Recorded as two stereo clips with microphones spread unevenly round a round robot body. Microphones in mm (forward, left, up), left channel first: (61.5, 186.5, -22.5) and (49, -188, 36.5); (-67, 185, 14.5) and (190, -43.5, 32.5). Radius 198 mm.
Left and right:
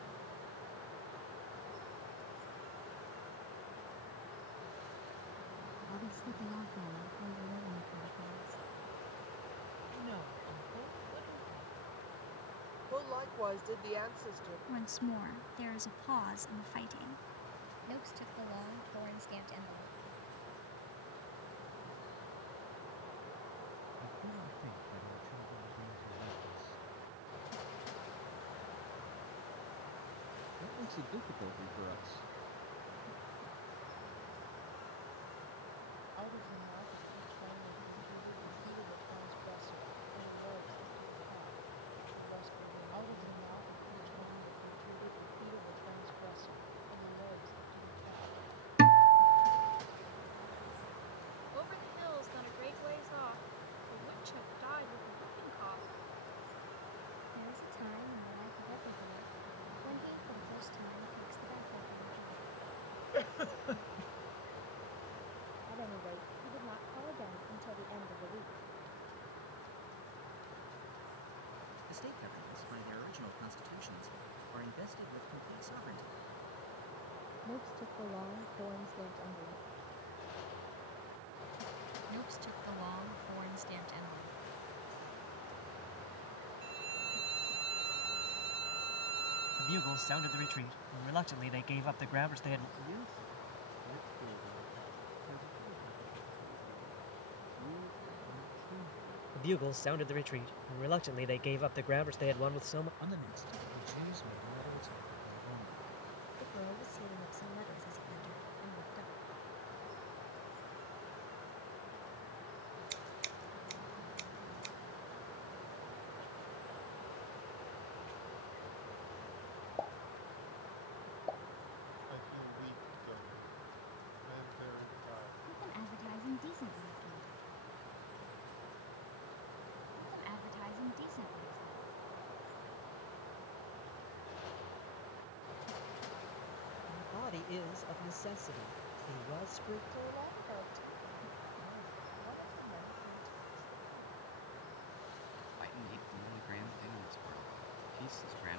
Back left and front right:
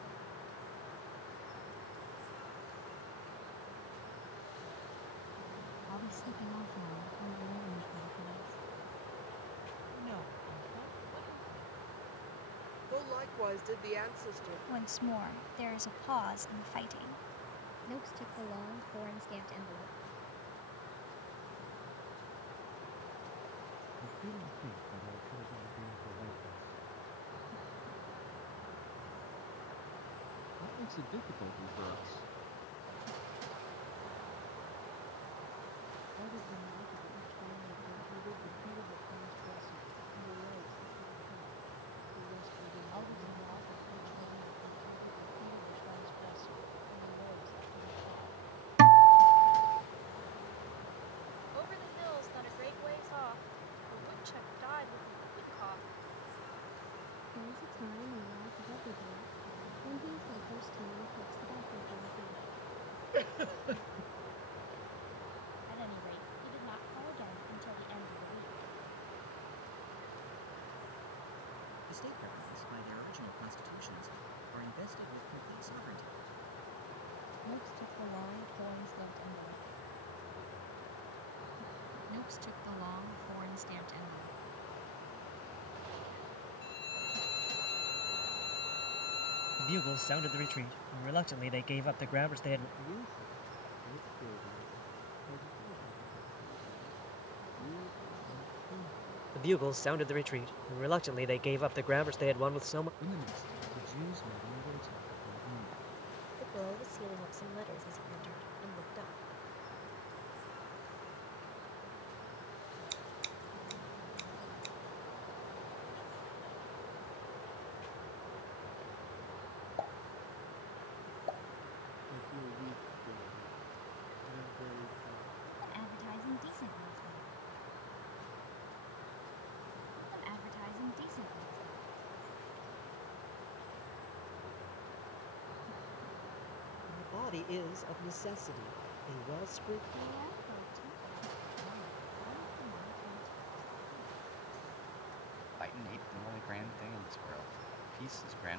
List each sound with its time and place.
5.9 s a woman speaking: 165° left; by 8.6 s 130° right
9.9 s a woman speaking: 65° right
12.9 s a woman speaking: 10° right
14.7 s a woman speaking: 145° left
17.9 s a woman speaking: 130° right
24.0 s a man speaking: 125° right
30.6 s a man speaking: 160° right
36.1 s a woman speaking: 115° right
42.9 s a woman speaking: 80° right
48.8 s a guitar: 25° right
51.5 s a woman speaking: 40° right
57.4 s a woman speaking: 120° right
63.1 s a giggle: 20° left
65.7 s a woman speaking: 175° right
71.9 s a man speaking: 70° right
77.5 s a woman speaking: straight behind
82.1 s a woman speaking: 75° right
86.6 s a violin: 155° right
89.6 s a man speaking: 80° left
92.8 s a man speaking: 145° right
99.3 s a man speaking: 55° left
103.0 s a man speaking: 105° right
106.4 s a woman speaking: 50° left
112.9 s scissors: 105° right
119.8 s a pop: straight behind
122.1 s a man speaking: 110° right
125.5 s a woman speaking: 160° left
130.0 s a woman speaking: 70° right
136.9 s a man speaking: 110° left
139.9 s a woman speaking: 100° right
145.6 s a man speaking: 50° left